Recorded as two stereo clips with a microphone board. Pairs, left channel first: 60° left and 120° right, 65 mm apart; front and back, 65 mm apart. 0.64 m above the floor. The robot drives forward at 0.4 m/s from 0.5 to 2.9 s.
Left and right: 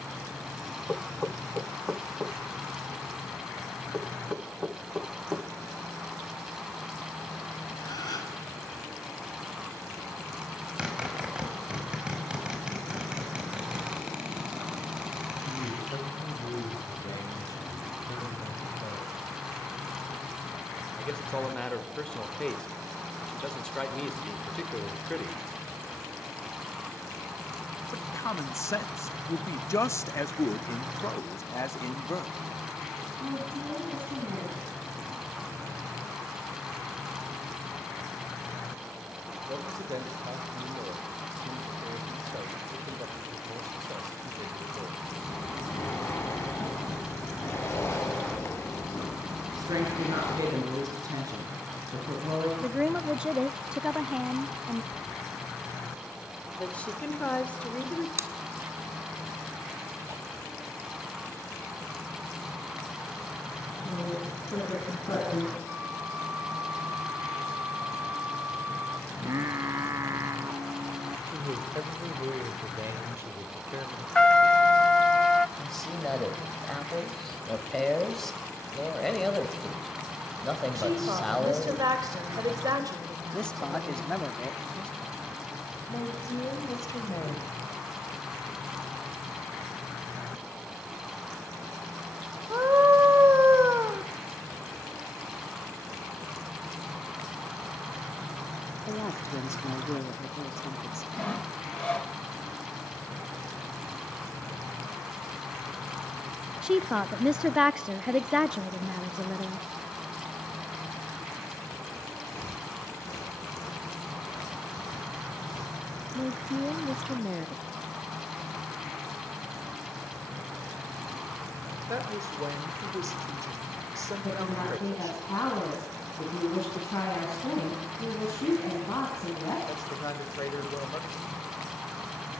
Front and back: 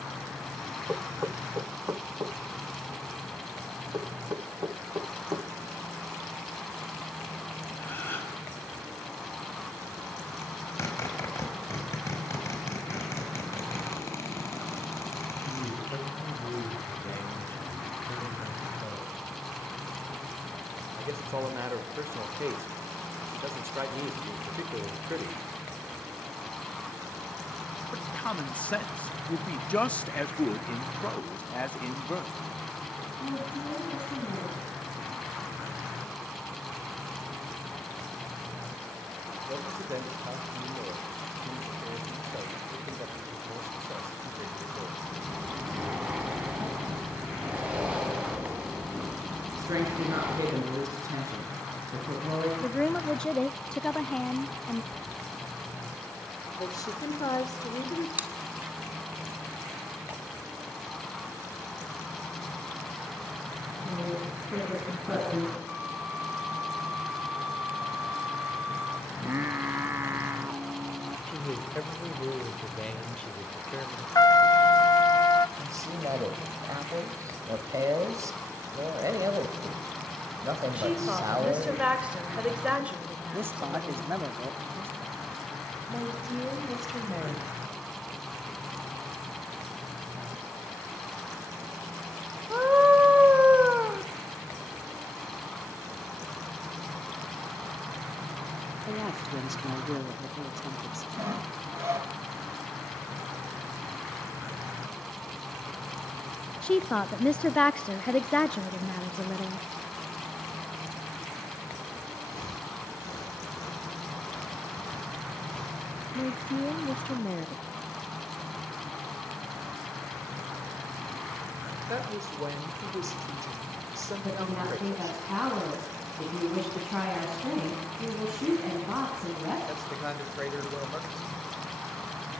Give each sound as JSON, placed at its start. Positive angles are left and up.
{"t": 0.9, "sound": "knocking", "azimuth_deg": 120, "distance_m": 0.5}
{"t": 7.8, "sound": "a gasp", "azimuth_deg": 55, "distance_m": 3.0}
{"t": 10.4, "sound": "a zipper", "azimuth_deg": -45, "distance_m": 4.5}
{"t": 15.4, "sound": "a man speaking", "azimuth_deg": 50, "distance_m": 3.5}
{"t": 20.9, "sound": "a man speaking", "azimuth_deg": 135, "distance_m": 2.5}
{"t": 27.9, "sound": "a man speaking", "azimuth_deg": 60, "distance_m": 0.7}
{"t": 33.2, "sound": "a woman speaking", "azimuth_deg": -60, "distance_m": 5.5}
{"t": 39.5, "sound": "a man speaking", "azimuth_deg": -140, "distance_m": 2.5}
{"t": 45.0, "sound": "breathing", "azimuth_deg": 110, "distance_m": 4.5}
{"t": 49.5, "sound": "a woman speaking", "azimuth_deg": -145, "distance_m": 8.0}
{"t": 52.6, "sound": "a woman speaking", "azimuth_deg": -65, "distance_m": 0.7}
{"t": 54.9, "sound": "a toilet flushing", "azimuth_deg": 150, "distance_m": 2.5}
{"t": 56.6, "sound": "a woman speaking", "azimuth_deg": -10, "distance_m": 1.9}
{"t": 58.2, "sound": "chewing", "azimuth_deg": -135, "distance_m": 1.1}
{"t": 63.8, "sound": "a woman speaking", "azimuth_deg": 100, "distance_m": 6.0}
{"t": 65.7, "sound": "a flute", "azimuth_deg": -130, "distance_m": 1.2}
{"t": 69.1, "sound": "singing", "azimuth_deg": -140, "distance_m": 0.7}
{"t": 71.3, "sound": "a man speaking", "azimuth_deg": -75, "distance_m": 2.0}
{"t": 74.2, "sound": "a trumpet", "azimuth_deg": -15, "distance_m": 0.6}
{"t": 75.6, "sound": "a man speaking", "azimuth_deg": 145, "distance_m": 3.5}
{"t": 80.8, "sound": "a woman speaking", "azimuth_deg": -110, "distance_m": 3.5}
{"t": 83.3, "sound": "a man speaking", "azimuth_deg": 135, "distance_m": 1.2}
{"t": 85.9, "sound": "a woman speaking", "azimuth_deg": 90, "distance_m": 4.0}
{"t": 92.5, "sound": "a scream", "azimuth_deg": -125, "distance_m": 1.1}
{"t": 98.9, "sound": "a woman speaking", "azimuth_deg": 90, "distance_m": 1.3}
{"t": 101.1, "sound": "sawing", "azimuth_deg": 130, "distance_m": 0.8}
{"t": 106.6, "sound": "a woman speaking", "azimuth_deg": -60, "distance_m": 0.5}
{"t": 112.3, "sound": "footsteps", "azimuth_deg": 10, "distance_m": 4.0}
{"t": 116.1, "sound": "a woman speaking", "azimuth_deg": -50, "distance_m": 0.6}
{"t": 121.9, "sound": "a woman speaking", "azimuth_deg": -150, "distance_m": 1.9}
{"t": 124.2, "sound": "a woman speaking", "azimuth_deg": 105, "distance_m": 5.5}
{"t": 129.7, "sound": "a man speaking", "azimuth_deg": 85, "distance_m": 2.5}